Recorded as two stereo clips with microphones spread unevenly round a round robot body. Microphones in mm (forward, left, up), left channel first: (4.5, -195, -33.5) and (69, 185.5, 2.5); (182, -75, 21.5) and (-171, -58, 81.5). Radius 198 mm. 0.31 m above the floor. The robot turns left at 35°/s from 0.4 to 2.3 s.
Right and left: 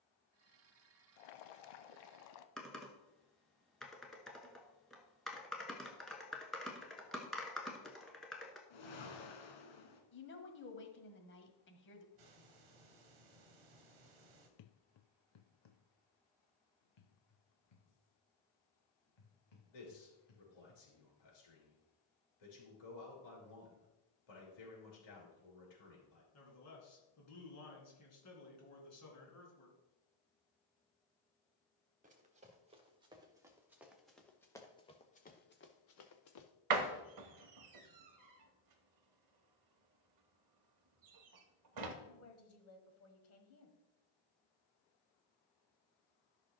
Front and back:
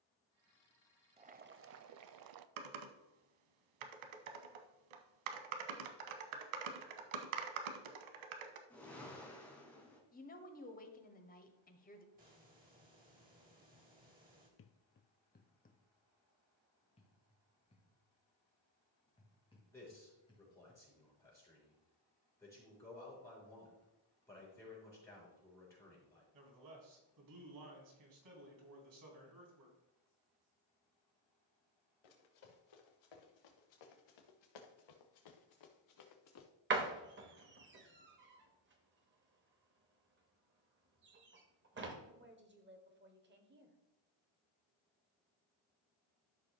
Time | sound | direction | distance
1.2 | boiling | 105° right | 0.5 m
2.6 | typing on a keyboard | 170° left | 0.9 m
8.7 | a whoosh | 85° right | 1.8 m
10.1 | a woman speaking | 50° right | 1.3 m
12.2 | a hiss | 105° left | 1.4 m
14.6 | footsteps | 60° right | 0.5 m
19.7 | a man speaking | 80° right | 4.5 m
26.3 | a man speaking | 150° right | 3.5 m
32.0 | running footsteps | 10° left | 2.5 m
36.7 | a door slam | 115° left | 0.9 m
42.0 | a woman speaking | 125° right | 1.5 m